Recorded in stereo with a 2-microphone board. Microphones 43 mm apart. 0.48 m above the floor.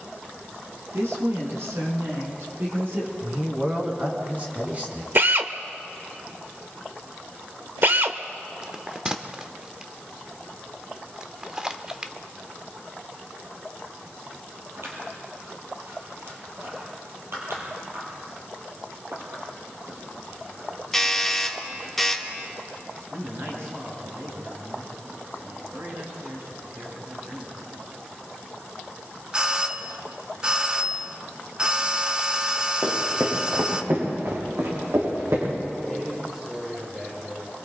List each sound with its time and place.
0.9 s a woman speaking: 75° right (ahead or behind), 4.5 m; by 3.1 s 65° right (ahead or behind), 7 m
3.2 s a man speaking: 35° right (ahead or behind), 5 m
5.2 s a drill: 50° right (ahead or behind), 1.0 m
8.6 s a bell: 15° right (ahead or behind), 1.0 m
14.8 s scissors: 65° right (ahead or behind), 7 m
20.9 s a doorbell: 5° left (ahead or behind), 2.5 m
23.1 s a man speaking: 60° right (ahead or behind), 7 m
29.3 s a doorbell: 20° right (ahead or behind), 1.2 m
32.8 s footsteps: 85° right, 6.5 m; by 35.4 s 80° right, 10 m
35.7 s a man speaking: 15° right (ahead or behind), 8.5 m